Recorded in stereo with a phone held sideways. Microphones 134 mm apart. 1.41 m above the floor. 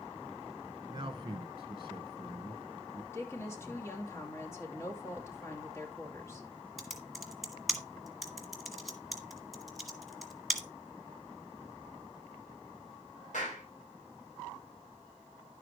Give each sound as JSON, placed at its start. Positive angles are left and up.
{"t": 0.9, "sound": "a man speaking", "side_deg": -35, "distance_m": 1.6}
{"t": 3.1, "sound": "a woman speaking", "side_deg": 20, "distance_m": 2.5}
{"t": 6.8, "sound": "typing on a keyboard", "side_deg": 0, "distance_m": 1.3}
{"t": 13.3, "sound": "a clap", "side_deg": 75, "distance_m": 5.5}